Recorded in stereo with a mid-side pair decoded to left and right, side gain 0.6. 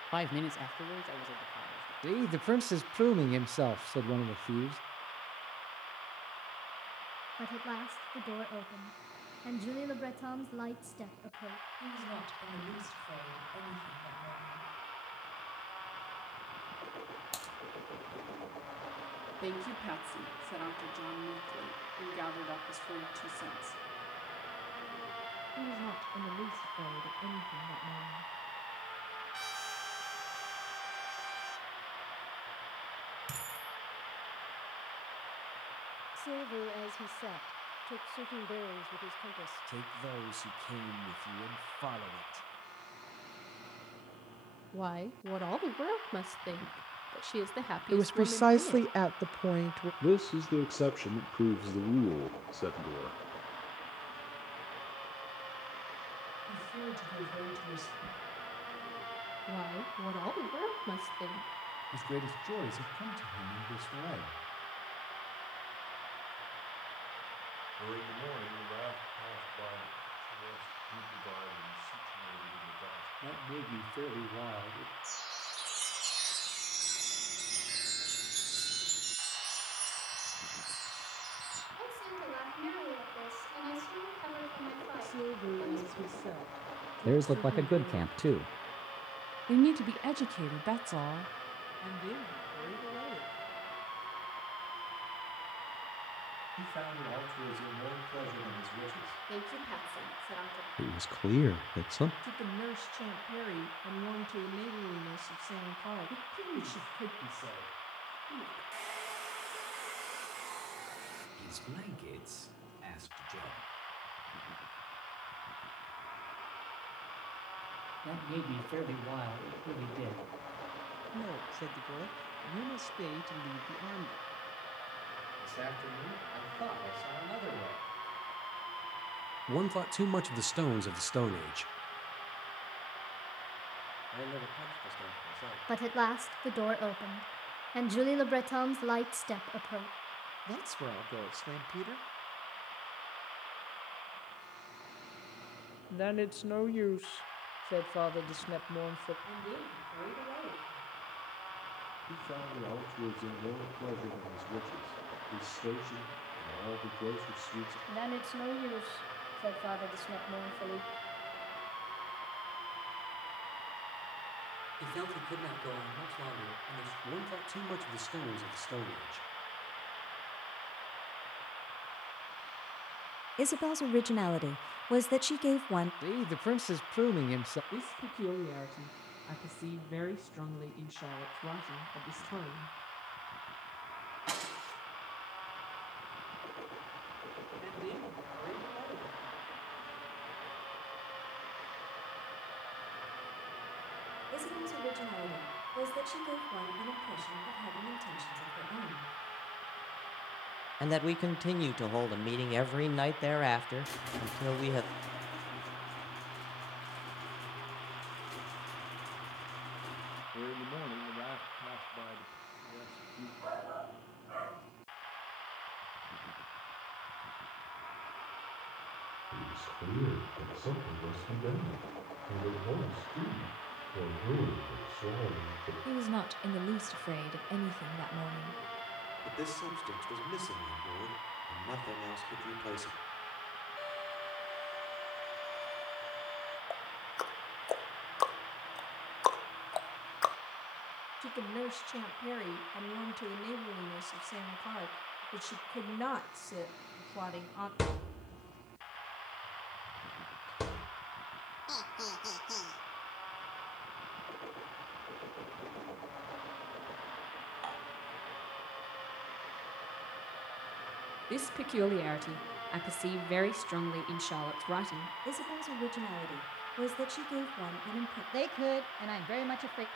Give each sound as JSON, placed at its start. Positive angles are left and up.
{"t": 0.1, "sound": "a man speaking", "azimuth_deg": 20, "distance_m": 0.6}
{"t": 2.0, "sound": "a man speaking", "azimuth_deg": -45, "distance_m": 0.7}
{"t": 7.4, "sound": "a woman speaking", "azimuth_deg": -10, "distance_m": 1.4}
{"t": 11.8, "sound": "a woman speaking", "azimuth_deg": -50, "distance_m": 7.5}
{"t": 17.3, "sound": "typing on a keyboard", "azimuth_deg": 20, "distance_m": 1.9}
{"t": 19.4, "sound": "a woman speaking", "azimuth_deg": -25, "distance_m": 3.0}
{"t": 25.6, "sound": "a woman speaking", "azimuth_deg": -55, "distance_m": 1.2}
{"t": 29.3, "sound": "a trumpet", "azimuth_deg": -15, "distance_m": 2.5}
{"t": 33.3, "sound": "a dropped coin", "azimuth_deg": -40, "distance_m": 6.5}
{"t": 36.2, "sound": "a woman speaking", "azimuth_deg": 50, "distance_m": 0.8}
{"t": 39.7, "sound": "a man speaking", "azimuth_deg": -60, "distance_m": 1.1}
{"t": 44.7, "sound": "a woman speaking", "azimuth_deg": -5, "distance_m": 0.9}
{"t": 47.9, "sound": "a woman speaking", "azimuth_deg": -25, "distance_m": 0.5}
{"t": 50.0, "sound": "a man speaking", "azimuth_deg": 20, "distance_m": 0.7}
{"t": 56.5, "sound": "a woman speaking", "azimuth_deg": -55, "distance_m": 9.0}
{"t": 58.0, "sound": "a whoosh", "azimuth_deg": -55, "distance_m": 2.5}
{"t": 59.5, "sound": "a woman speaking", "azimuth_deg": 10, "distance_m": 2.5}
{"t": 61.9, "sound": "a man speaking", "azimuth_deg": 25, "distance_m": 3.5}
{"t": 67.8, "sound": "a man speaking", "azimuth_deg": -55, "distance_m": 6.5}
{"t": 73.2, "sound": "a man speaking", "azimuth_deg": -20, "distance_m": 3.0}
{"t": 75.0, "sound": "a chime", "azimuth_deg": -45, "distance_m": 4.0}
{"t": 81.8, "sound": "a woman speaking", "azimuth_deg": -55, "distance_m": 9.5}
{"t": 85.0, "sound": "a woman speaking", "azimuth_deg": -50, "distance_m": 2.5}
{"t": 87.0, "sound": "a man speaking", "azimuth_deg": -20, "distance_m": 0.5}
{"t": 89.5, "sound": "a woman speaking", "azimuth_deg": -55, "distance_m": 0.8}
{"t": 91.8, "sound": "a woman speaking", "azimuth_deg": 15, "distance_m": 2.0}
{"t": 96.6, "sound": "a man speaking", "azimuth_deg": -60, "distance_m": 8.0}
{"t": 99.3, "sound": "a woman speaking", "azimuth_deg": -25, "distance_m": 5.0}
{"t": 100.8, "sound": "a man speaking", "azimuth_deg": 35, "distance_m": 0.6}
{"t": 102.2, "sound": "a woman speaking", "azimuth_deg": -65, "distance_m": 1.3}
{"t": 106.1, "sound": "a man speaking", "azimuth_deg": -45, "distance_m": 4.0}
{"t": 108.7, "sound": "a hair dryer", "azimuth_deg": -50, "distance_m": 1.8}
{"t": 111.4, "sound": "a man speaking", "azimuth_deg": -55, "distance_m": 3.5}
{"t": 118.0, "sound": "a man speaking", "azimuth_deg": -55, "distance_m": 3.0}
{"t": 121.1, "sound": "a woman speaking", "azimuth_deg": -35, "distance_m": 1.1}
{"t": 125.4, "sound": "a man speaking", "azimuth_deg": -60, "distance_m": 8.5}
{"t": 129.5, "sound": "a man speaking", "azimuth_deg": -20, "distance_m": 0.9}
{"t": 134.1, "sound": "a man speaking", "azimuth_deg": 20, "distance_m": 4.0}
{"t": 135.7, "sound": "a woman speaking", "azimuth_deg": -10, "distance_m": 1.2}
{"t": 140.5, "sound": "a man speaking", "azimuth_deg": -55, "distance_m": 1.2}
{"t": 145.9, "sound": "a woman speaking", "azimuth_deg": 70, "distance_m": 0.7}
{"t": 149.2, "sound": "a woman speaking", "azimuth_deg": -55, "distance_m": 8.5}
{"t": 152.1, "sound": "a man speaking", "azimuth_deg": 40, "distance_m": 3.0}
{"t": 157.9, "sound": "a woman speaking", "azimuth_deg": -35, "distance_m": 3.0}
{"t": 164.8, "sound": "a man speaking", "azimuth_deg": -35, "distance_m": 6.0}
{"t": 167.0, "sound": "a man speaking", "azimuth_deg": -15, "distance_m": 4.0}
{"t": 173.4, "sound": "a woman speaking", "azimuth_deg": 25, "distance_m": 0.6}
{"t": 176.0, "sound": "a man speaking", "azimuth_deg": 50, "distance_m": 0.5}
{"t": 177.7, "sound": "a woman speaking", "azimuth_deg": 20, "distance_m": 1.7}
{"t": 184.3, "sound": "breaking glass", "azimuth_deg": -50, "distance_m": 6.0}
{"t": 187.6, "sound": "a woman speaking", "azimuth_deg": -45, "distance_m": 7.0}
{"t": 194.3, "sound": "a woman speaking", "azimuth_deg": -55, "distance_m": 8.0}
{"t": 200.8, "sound": "a man speaking", "azimuth_deg": 30, "distance_m": 1.0}
{"t": 203.8, "sound": "a squeak", "azimuth_deg": 35, "distance_m": 3.5}
{"t": 210.3, "sound": "a man speaking", "azimuth_deg": 40, "distance_m": 1.5}
{"t": 213.4, "sound": "a shout", "azimuth_deg": -65, "distance_m": 6.5}
{"t": 219.3, "sound": "a man speaking", "azimuth_deg": -55, "distance_m": 8.5}
{"t": 225.8, "sound": "a woman speaking", "azimuth_deg": -55, "distance_m": 1.3}
{"t": 229.2, "sound": "a man speaking", "azimuth_deg": 30, "distance_m": 4.5}
{"t": 233.8, "sound": "a violin", "azimuth_deg": 35, "distance_m": 2.0}
{"t": 236.7, "sound": "ticking", "azimuth_deg": 55, "distance_m": 1.0}
{"t": 241.2, "sound": "a woman speaking", "azimuth_deg": 10, "distance_m": 3.0}
{"t": 247.8, "sound": "a thud", "azimuth_deg": 20, "distance_m": 3.0}
{"t": 251.7, "sound": "laughter", "azimuth_deg": 35, "distance_m": 0.9}
{"t": 257.6, "sound": "dishes clattering", "azimuth_deg": -70, "distance_m": 5.5}
{"t": 261.3, "sound": "a woman speaking", "azimuth_deg": -25, "distance_m": 1.9}
{"t": 265.2, "sound": "a woman speaking", "azimuth_deg": -25, "distance_m": 3.5}
{"t": 268.3, "sound": "a woman speaking", "azimuth_deg": -60, "distance_m": 0.7}